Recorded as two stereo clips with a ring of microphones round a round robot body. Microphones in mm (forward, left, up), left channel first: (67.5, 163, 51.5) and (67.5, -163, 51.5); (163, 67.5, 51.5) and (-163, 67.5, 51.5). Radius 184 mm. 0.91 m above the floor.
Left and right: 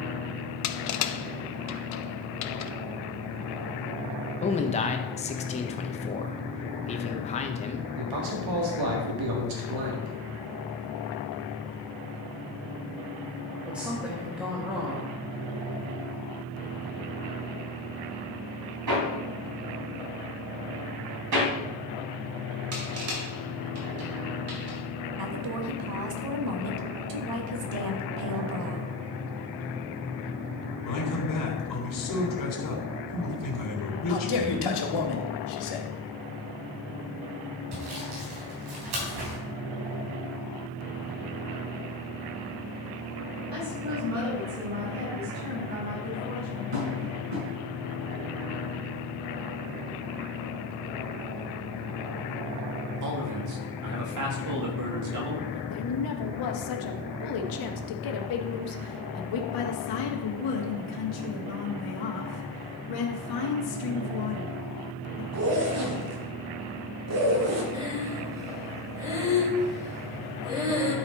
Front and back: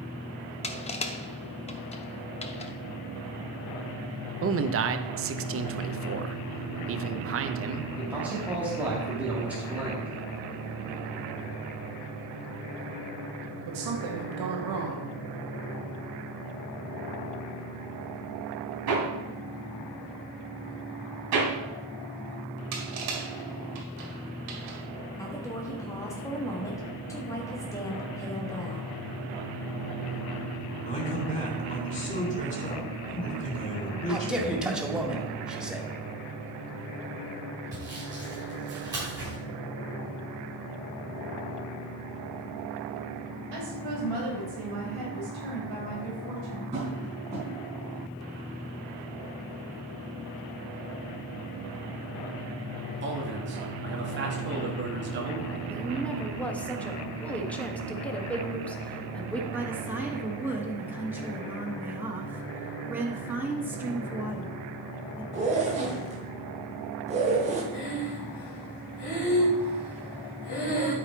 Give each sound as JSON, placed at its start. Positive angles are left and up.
{"t": 0.6, "sound": "crushing", "azimuth_deg": 65, "distance_m": 0.6}
{"t": 4.4, "sound": "a man speaking", "azimuth_deg": 155, "distance_m": 0.8}
{"t": 8.0, "sound": "a man speaking", "azimuth_deg": -95, "distance_m": 1.8}
{"t": 13.7, "sound": "a woman speaking", "azimuth_deg": -175, "distance_m": 1.5}
{"t": 18.9, "sound": "hammering", "azimuth_deg": -135, "distance_m": 2.0}
{"t": 22.7, "sound": "crushing", "azimuth_deg": -145, "distance_m": 2.0}
{"t": 25.2, "sound": "a woman speaking", "azimuth_deg": -80, "distance_m": 1.3}
{"t": 30.9, "sound": "a man speaking", "azimuth_deg": 70, "distance_m": 3.5}
{"t": 34.1, "sound": "a man speaking", "azimuth_deg": 90, "distance_m": 2.0}
{"t": 37.7, "sound": "sawing", "azimuth_deg": -100, "distance_m": 4.0}
{"t": 43.5, "sound": "a woman speaking", "azimuth_deg": -155, "distance_m": 5.0}
{"t": 46.7, "sound": "tapping", "azimuth_deg": -105, "distance_m": 4.5}
{"t": 53.0, "sound": "a man speaking", "azimuth_deg": -125, "distance_m": 1.8}
{"t": 55.7, "sound": "a woman speaking", "azimuth_deg": 85, "distance_m": 1.5}
{"t": 59.5, "sound": "a woman speaking", "azimuth_deg": 95, "distance_m": 1.4}
{"t": 65.3, "sound": "a zipper", "azimuth_deg": -115, "distance_m": 1.4}
{"t": 67.7, "sound": "breathing", "azimuth_deg": -10, "distance_m": 3.5}